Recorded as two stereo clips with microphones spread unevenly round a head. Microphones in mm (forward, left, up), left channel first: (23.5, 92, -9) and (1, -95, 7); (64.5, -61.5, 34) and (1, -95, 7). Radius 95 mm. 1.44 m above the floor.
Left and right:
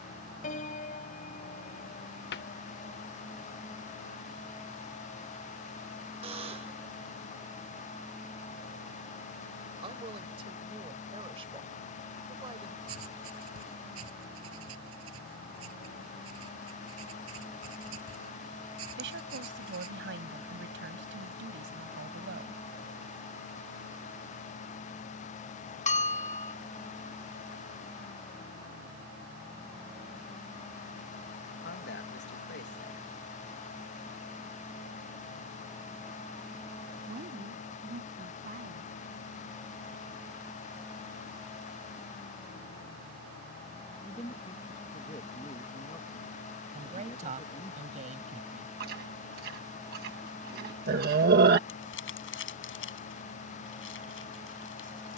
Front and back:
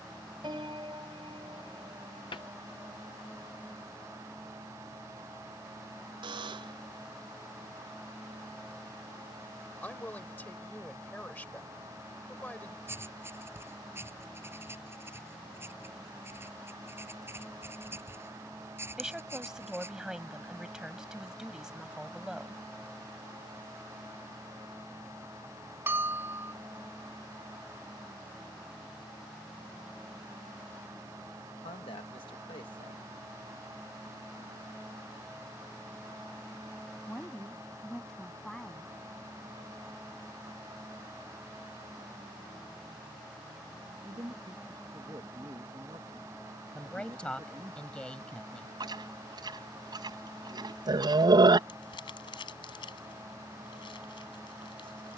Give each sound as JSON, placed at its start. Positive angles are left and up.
{"t": 0.4, "sound": "a piano", "azimuth_deg": 135}
{"t": 2.3, "sound": "a cupboard door", "azimuth_deg": 50}
{"t": 6.2, "sound": "a buzzer", "azimuth_deg": -160}
{"t": 9.8, "sound": "a woman speaking", "azimuth_deg": -35}
{"t": 12.9, "sound": "writing", "azimuth_deg": -95}
{"t": 19.0, "sound": "a woman speaking", "azimuth_deg": -70}
{"t": 25.9, "sound": "a bell", "azimuth_deg": 120}
{"t": 31.5, "sound": "a man speaking", "azimuth_deg": 50}
{"t": 37.1, "sound": "a woman speaking", "azimuth_deg": -50}
{"t": 44.0, "sound": "a man speaking", "azimuth_deg": 150}
{"t": 46.8, "sound": "a woman speaking", "azimuth_deg": -45}
{"t": 48.8, "sound": "chewing", "azimuth_deg": -140}
{"t": 51.7, "sound": "crumpling", "azimuth_deg": 60}